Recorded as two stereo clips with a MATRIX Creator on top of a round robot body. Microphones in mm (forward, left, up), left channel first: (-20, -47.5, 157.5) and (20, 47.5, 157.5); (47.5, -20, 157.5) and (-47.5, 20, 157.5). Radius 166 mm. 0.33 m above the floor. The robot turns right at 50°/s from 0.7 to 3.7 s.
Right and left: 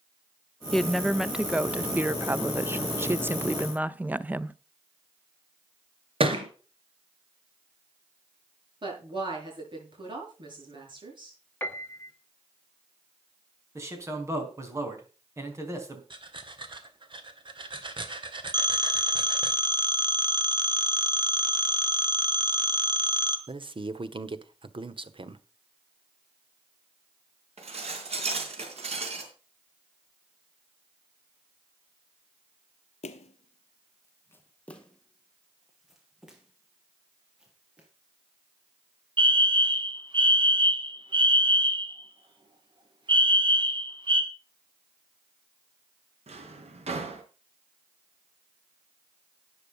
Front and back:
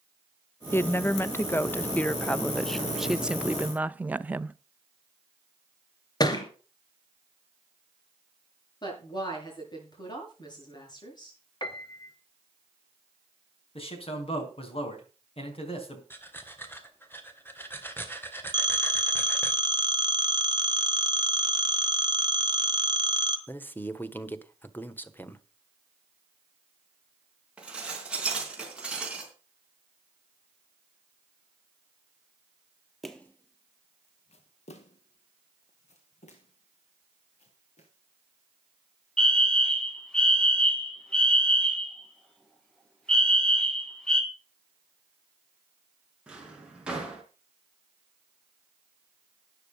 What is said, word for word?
He had never meant to go to Fyodor Pavlovitch. She had simply been laughing at him. But why has it been put off, Missus Masters? The ship's own boat was lowered, and into this the... Let's see if we can get a glimpse of him.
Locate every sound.
0.7 s a woman speaking: 40° right, 0.8 m; by 4.6 s 110° left, 0.8 m
6.2 s a thud: 30° left, 2 m
8.8 s a woman speaking: 25° left, 7.5 m
11.6 s a piano: 45° right, 2 m
13.8 s a man speaking: 5° left, 4 m
16.1 s breathing: 45° left, 2.5 m
18.5 s a phone ringing: 115° left, 1.5 m
23.5 s a man speaking: 45° left, 1.5 m
27.6 s dishes clattering: 80° left, 4.5 m
33.0 s footsteps: 110° right, 0.8 m; by 37.9 s 15° right, 4 m
39.2 s a fire alarm: 60° left, 3 m
46.3 s a drawer: 75° left, 3.5 m